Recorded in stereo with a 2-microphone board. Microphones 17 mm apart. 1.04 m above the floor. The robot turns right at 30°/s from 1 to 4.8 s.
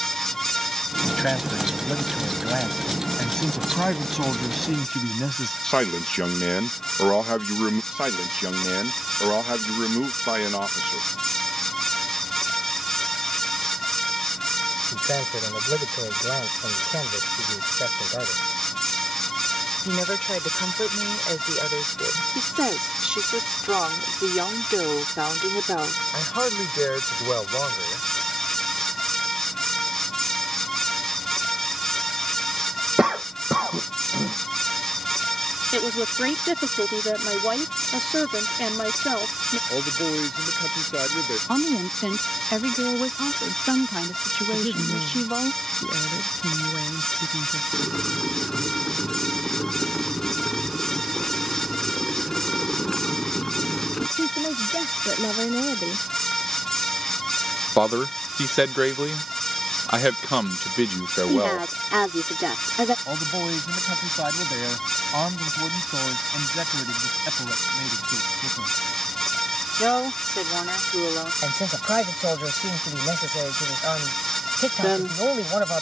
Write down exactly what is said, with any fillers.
transferred an obligatory glance at him. And since a private soldier seems to be necessary... Silence, young man, or I'll have you removed... Silence, young man, or I'll have you removed by an officer. He transferred an obligatory glance from the canvas to the expectant artist. You never tried to comfort me as the others did. He says she's as strong as a young doe bounding about. I hardly dare to dwell longer. It was with great difficulty that my wife, a servant, and myself... All the boys in the countryside were there. On the instant, every girl was offered some kind of situation which she longed, he added, turning away and speaking to... She's the most desperate lover in Irby. Father, he said gravely, I have come to bid you farewell. He has, as you suggest. All the boys in the countryside were there, armed with wooden swords and decorated with epaulets made of gilt paper. No, said Warner, you alone. And since a private soldier seems to be necessary to this army, TikTok then, is the only one of our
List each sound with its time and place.
1.1 s a man speaking: 140° left; by 3.1 s 160° right
3.2 s a man speaking: 140° left; by 5.5 s 175° right
5.6 s a man speaking: 30° left (ahead or behind)
7.9 s a man speaking: 60° right (ahead or behind)
14.9 s a man speaking: 30° right (ahead or behind)
19.9 s a woman speaking: 80° left
22.4 s a woman speaking: 60° right (ahead or behind)
26.1 s a man speaking: 85° left
33.0 s a cough: 60° right (ahead or behind)
35.7 s a woman speaking: 5° left (ahead or behind)
39.7 s a man speaking: 55° left (ahead or behind)
41.5 s a woman speaking: 20° left (ahead or behind)
44.5 s a woman speaking: 75° left (ahead or behind)
47.7 s boiling: 45° left (ahead or behind)
54.2 s a woman speaking: 10° left (ahead or behind)
57.8 s a man speaking: 15° right (ahead or behind)
61.3 s a woman speaking: 40° right (ahead or behind)
63.0 s a man speaking: 75° right (ahead or behind)
69.8 s a woman speaking: 60° left (ahead or behind)
71.4 s a man speaking: 40° right (ahead or behind)
74.8 s a woman speaking: 30° right (ahead or behind)